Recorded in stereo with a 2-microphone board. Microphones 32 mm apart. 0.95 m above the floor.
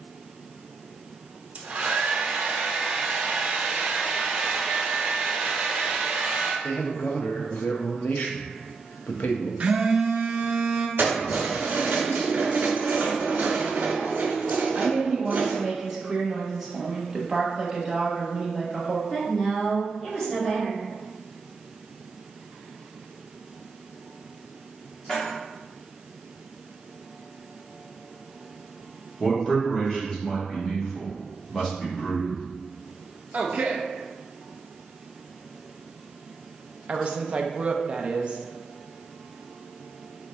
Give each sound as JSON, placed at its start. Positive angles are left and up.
{"t": 1.6, "sound": "a hair dryer", "side_deg": -45, "distance_m": 0.7}
{"t": 6.6, "sound": "a man speaking", "side_deg": 70, "distance_m": 0.8}
{"t": 9.6, "sound": "a phone buzzing", "side_deg": -35, "distance_m": 0.6}
{"t": 11.0, "sound": "keys jangling", "side_deg": -70, "distance_m": 0.8}
{"t": 14.8, "sound": "a woman speaking", "side_deg": -10, "distance_m": 1.0}
{"t": 19.1, "sound": "a woman speaking", "side_deg": 15, "distance_m": 1.9}
{"t": 25.1, "sound": "keys jangling", "side_deg": 15, "distance_m": 1.4}
{"t": 29.2, "sound": "a man speaking", "side_deg": 20, "distance_m": 1.8}
{"t": 33.3, "sound": "a man speaking", "side_deg": -50, "distance_m": 0.8}
{"t": 36.9, "sound": "a woman speaking", "side_deg": -40, "distance_m": 0.5}